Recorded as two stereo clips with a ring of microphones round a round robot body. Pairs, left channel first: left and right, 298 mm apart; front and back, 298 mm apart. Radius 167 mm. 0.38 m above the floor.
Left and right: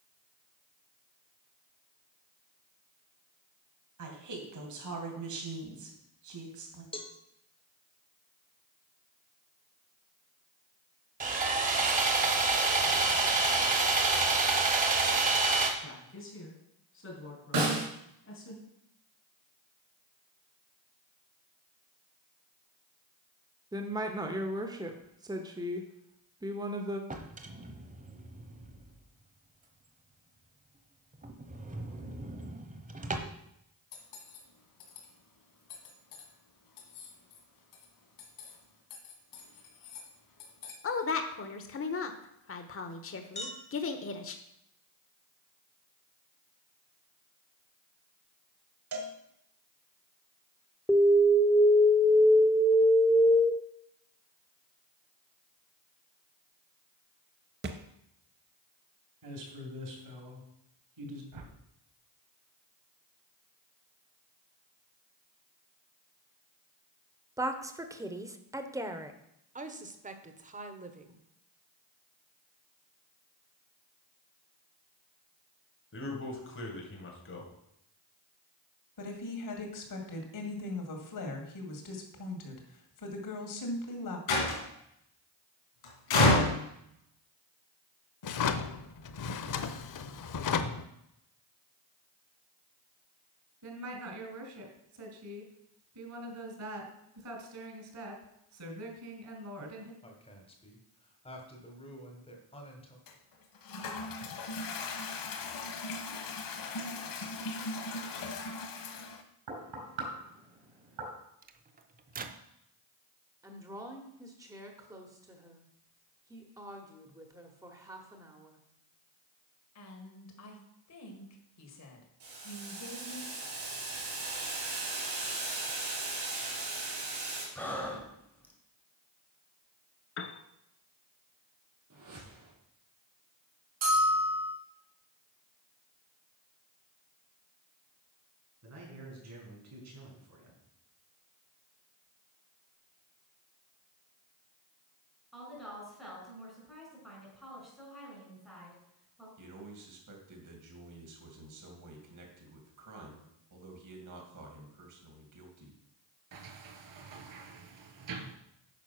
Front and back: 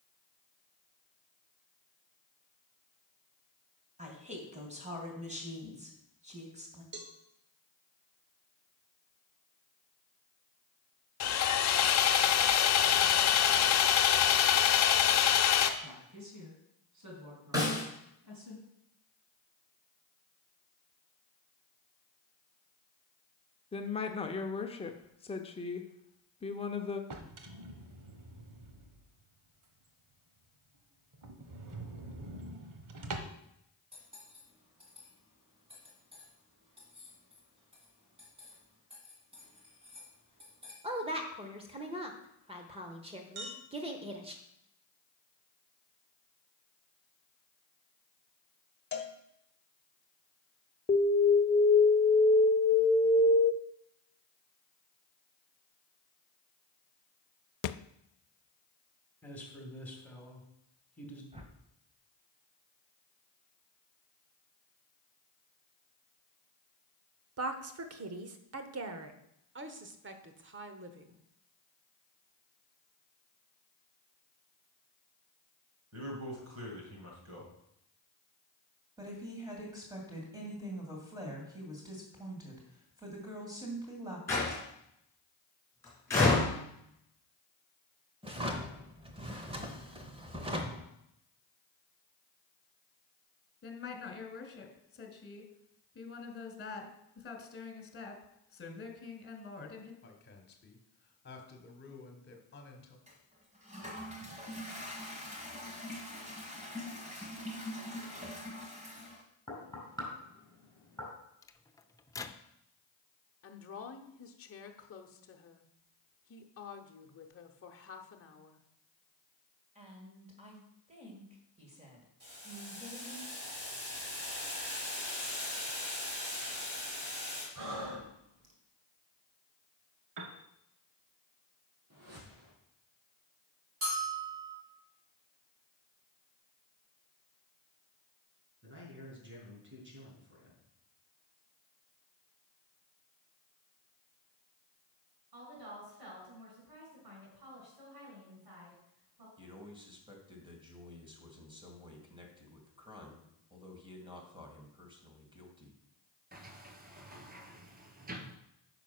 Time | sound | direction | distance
4.0 | a woman speaking | 110° right | 3 m
6.9 | a cowbell | 155° left | 1.2 m
11.2 | sawing | 25° right | 1.0 m
15.8 | a woman speaking | 140° left | 3.5 m
17.5 | a snare drum | 100° right | 4.5 m
23.7 | a woman speaking | 35° right | 0.9 m
27.1 | a drawer | 155° right | 1.1 m
33.9 | cutlery clinking | 105° left | 2.0 m
40.8 | a woman speaking | 115° left | 1.0 m
43.4 | a clink | 160° left | 1.8 m
48.9 | a cowbell | 55° right | 1.6 m
50.9 | an alarm | 10° left | 0.8 m
57.6 | a thud | 30° right | 0.5 m
59.2 | a man speaking | 85° right | 3 m
61.3 | a whoosh | 110° right | 1.3 m
67.4 | a woman speaking | 165° right | 1.1 m
69.5 | a woman speaking | 145° right | 1.1 m
75.9 | a man speaking | 135° left | 2.5 m
79.0 | a woman speaking | 100° left | 2 m
84.3 | a door slam | 80° left | 3.5 m
88.2 | a drawer | 105° left | 0.8 m
93.6 | a woman speaking | 55° right | 2 m
100.0 | a woman speaking | 30° left | 1.6 m
103.1 | a toilet flushing | 110° left | 1.2 m
109.5 | knocking | 80° right | 4.5 m
111.4 | a microwave | 70° right | 0.7 m
113.4 | a woman speaking | 15° right | 1.1 m
119.8 | a woman speaking | 110° left | 2 m
122.2 | boiling | 135° right | 6 m
127.5 | breathing | 175° left | 1.8 m
130.2 | a piano | 140° left | 1.1 m
131.9 | a whoosh | 135° right | 3 m
133.8 | a bell | 130° right | 5.5 m
138.6 | a man speaking | 125° right | 4.5 m
145.3 | a woman speaking | straight behind | 4.5 m
149.4 | a man speaking | 105° right | 2.5 m
156.3 | a sliding door | 115° right | 1.3 m